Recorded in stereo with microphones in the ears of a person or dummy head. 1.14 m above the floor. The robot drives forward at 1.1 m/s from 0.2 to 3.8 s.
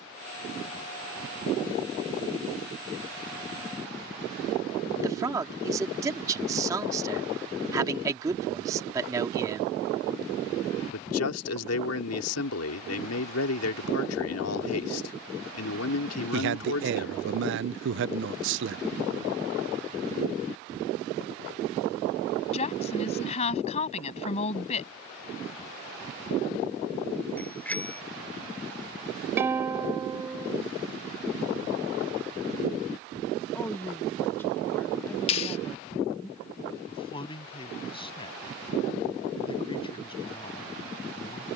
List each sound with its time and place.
5.0 s a man speaking: 20° right (ahead or behind)
10.9 s a man speaking: 85° left
16.3 s a man speaking: 65° right (ahead or behind)
22.5 s a woman speaking: 40° left (ahead or behind)
27.4 s a bicycle bell: 10° left (ahead or behind)
29.4 s a guitar: 10° right (ahead or behind)
33.5 s a woman speaking: 10° left (ahead or behind)
35.3 s a clap: 40° left (ahead or behind)
36.9 s a man speaking: 25° left (ahead or behind)